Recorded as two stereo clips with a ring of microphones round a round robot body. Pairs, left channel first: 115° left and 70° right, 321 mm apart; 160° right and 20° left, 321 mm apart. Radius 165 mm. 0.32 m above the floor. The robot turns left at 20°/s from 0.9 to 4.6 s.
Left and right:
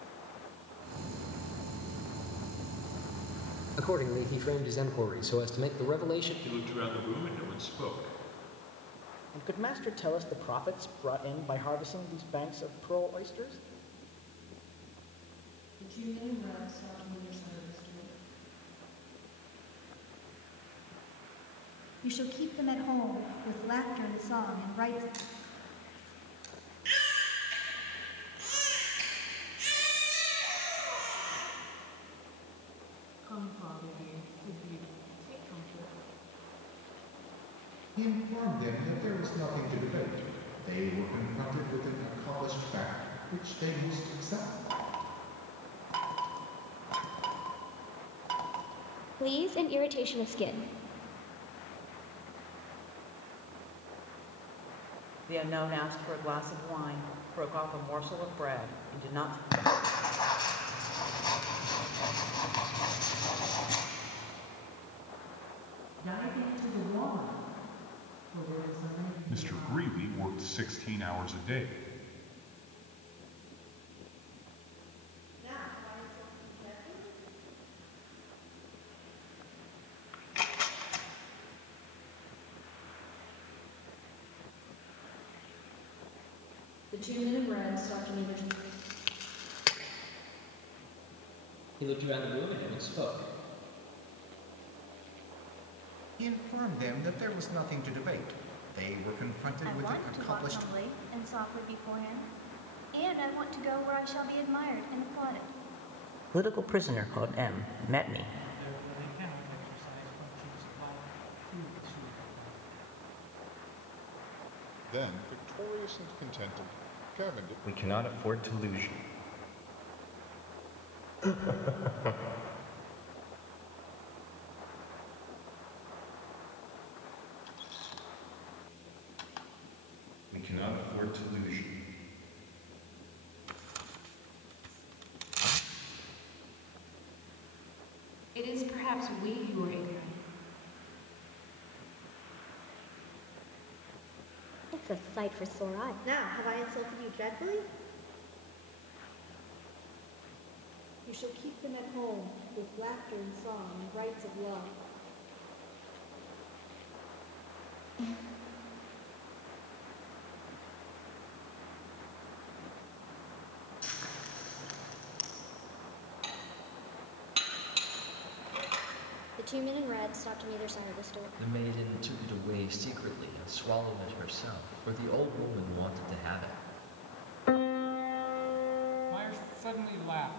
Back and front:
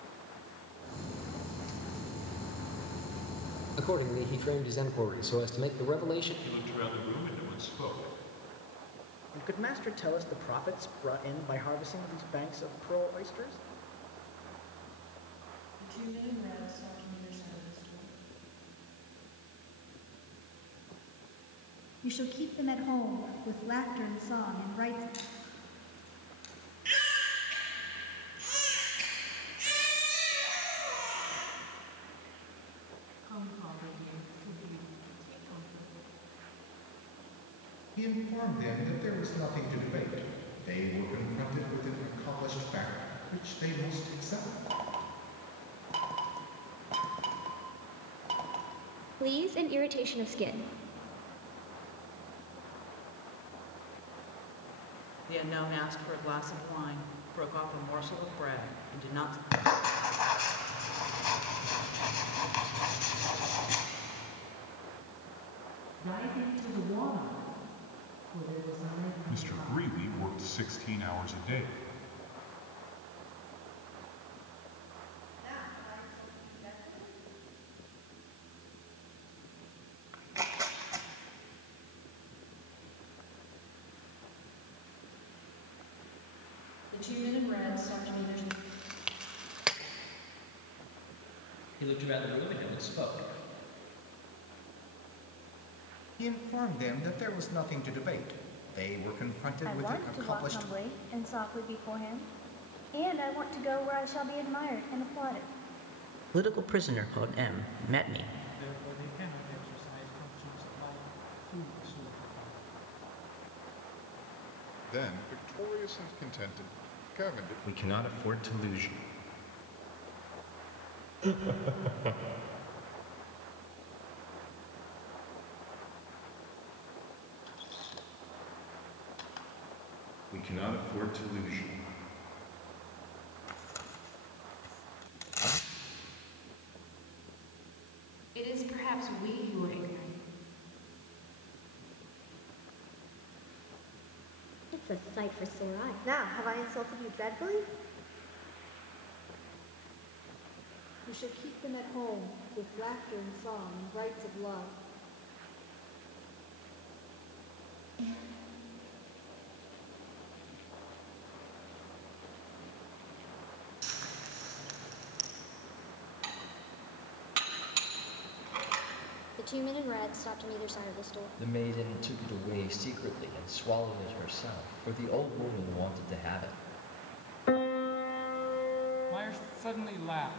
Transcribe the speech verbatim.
Accordingly, he framed his enquiry so as to make the revelation. He looked around the room and no one spoke. And could Master tell us the profits brought in by harvesting these banks of pearl oysters? The community maps helped me understand the story. You shall keep them at home with laughter and song and rites. Come, Father dear, to beauty, take comfort. He informed them that there was nothing to debate. They were confronted with an accomplished fact which they must accept. Fleas and irritation of skin. The unknown asked for a glass of wine, broke off a morsel of bread, and did not... Dive into the water, for there was a lake. Mister Greeley worked sixteen hours a day. The two men in red stopped immediately. He looked around the room and no one spoke. He informed them that there was nothing to debate. They were confronted I with an accomplished... I want to walk humbly and softly before him, and I want to go where I shall be admired and applauded. Political prisoner called M met me. Therefore they cannot exercise functions of life through the sword of life. Then, victorious and contented, Cavendish... We cannot afford to lose you. We cannot afford to lose you. It is perhaps we who are ignorant. It's a sight for sore eyes. Now, have I insulted you dreadfully? You shall keep them at home with laughter and song and rites of love. The two men in red stopped on either side of this door. The maiden took it away secretly and swallowed it herself, for the old woman wanted to have it. Myers suddenly laughed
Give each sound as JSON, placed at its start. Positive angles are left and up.
{"t": 3.8, "sound": "a man speaking", "azimuth_deg": 175, "distance_m": 1.5}
{"t": 6.4, "sound": "a man speaking", "azimuth_deg": -155, "distance_m": 4.5}
{"t": 9.3, "sound": "a man speaking", "azimuth_deg": 175, "distance_m": 1.2}
{"t": 15.8, "sound": "a woman speaking", "azimuth_deg": 35, "distance_m": 6.5}
{"t": 22.0, "sound": "a woman speaking", "azimuth_deg": 155, "distance_m": 2.5}
{"t": 25.1, "sound": "a camera shutter", "azimuth_deg": -85, "distance_m": 3.0}
{"t": 26.9, "sound": "a baby crying", "azimuth_deg": -45, "distance_m": 6.0}
{"t": 33.2, "sound": "a woman speaking", "azimuth_deg": 20, "distance_m": 4.0}
{"t": 38.0, "sound": "a man speaking", "azimuth_deg": -145, "distance_m": 6.5}
{"t": 44.7, "sound": "knocking", "azimuth_deg": -45, "distance_m": 1.5}
{"t": 49.2, "sound": "a woman speaking", "azimuth_deg": 55, "distance_m": 1.1}
{"t": 55.3, "sound": "a woman speaking", "azimuth_deg": -145, "distance_m": 1.7}
{"t": 59.5, "sound": "writing", "azimuth_deg": -170, "distance_m": 2.0}
{"t": 66.0, "sound": "a woman speaking", "azimuth_deg": -20, "distance_m": 3.5}
{"t": 69.3, "sound": "a man speaking", "azimuth_deg": -155, "distance_m": 2.0}
{"t": 75.4, "sound": "a woman speaking", "azimuth_deg": 5, "distance_m": 8.0}
{"t": 80.1, "sound": "tearing paper", "azimuth_deg": 100, "distance_m": 1.8}
{"t": 86.9, "sound": "a woman speaking", "azimuth_deg": -170, "distance_m": 5.5}
{"t": 88.5, "sound": "chewing", "azimuth_deg": 110, "distance_m": 1.2}
{"t": 91.8, "sound": "a man speaking", "azimuth_deg": -145, "distance_m": 5.0}
{"t": 96.2, "sound": "a man speaking", "azimuth_deg": -110, "distance_m": 1.8}
{"t": 99.7, "sound": "a woman speaking", "azimuth_deg": -75, "distance_m": 1.5}
{"t": 106.3, "sound": "a man speaking", "azimuth_deg": 10, "distance_m": 1.0}
{"t": 108.6, "sound": "a man speaking", "azimuth_deg": -110, "distance_m": 2.5}
{"t": 114.9, "sound": "a man speaking", "azimuth_deg": -120, "distance_m": 1.0}
{"t": 117.7, "sound": "a man speaking", "azimuth_deg": -165, "distance_m": 1.4}
{"t": 121.2, "sound": "laughter", "azimuth_deg": 45, "distance_m": 1.2}
{"t": 127.5, "sound": "a squeak", "azimuth_deg": 155, "distance_m": 1.6}
{"t": 130.3, "sound": "a man speaking", "azimuth_deg": -70, "distance_m": 4.5}
{"t": 133.5, "sound": "tearing paper", "azimuth_deg": -75, "distance_m": 0.9}
{"t": 138.3, "sound": "a woman speaking", "azimuth_deg": 155, "distance_m": 3.0}
{"t": 144.7, "sound": "a woman speaking", "azimuth_deg": -160, "distance_m": 1.0}
{"t": 146.0, "sound": "a woman speaking", "azimuth_deg": -50, "distance_m": 1.2}
{"t": 151.1, "sound": "a woman speaking", "azimuth_deg": -105, "distance_m": 1.3}
{"t": 158.0, "sound": "a snare drum", "azimuth_deg": 20, "distance_m": 5.0}
{"t": 163.8, "sound": "frying", "azimuth_deg": 25, "distance_m": 2.5}
{"t": 166.2, "sound": "dishes clattering", "azimuth_deg": 5, "distance_m": 2.0}
{"t": 169.4, "sound": "a woman speaking", "azimuth_deg": -110, "distance_m": 0.9}
{"t": 171.4, "sound": "a man speaking", "azimuth_deg": -100, "distance_m": 1.8}
{"t": 177.5, "sound": "a piano", "azimuth_deg": 155, "distance_m": 0.9}
{"t": 179.1, "sound": "a man speaking", "azimuth_deg": -70, "distance_m": 1.8}